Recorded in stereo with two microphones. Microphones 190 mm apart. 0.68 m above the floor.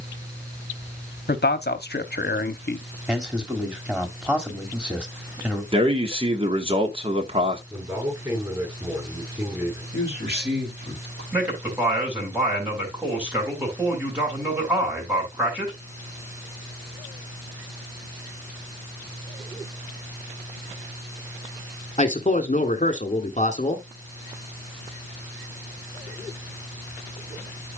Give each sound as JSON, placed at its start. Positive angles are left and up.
{"t": 1.3, "sound": "a man speaking", "side_deg": 60, "distance_m": 1.0}
{"t": 3.1, "sound": "a man speaking", "side_deg": -5, "distance_m": 2.0}
{"t": 5.7, "sound": "a man speaking", "side_deg": -30, "distance_m": 1.4}
{"t": 7.7, "sound": "a man speaking", "side_deg": -20, "distance_m": 8.0}
{"t": 9.9, "sound": "a man speaking", "side_deg": -55, "distance_m": 5.0}
{"t": 11.3, "sound": "a man speaking", "side_deg": -10, "distance_m": 5.5}
{"t": 22.0, "sound": "a man speaking", "side_deg": 40, "distance_m": 2.0}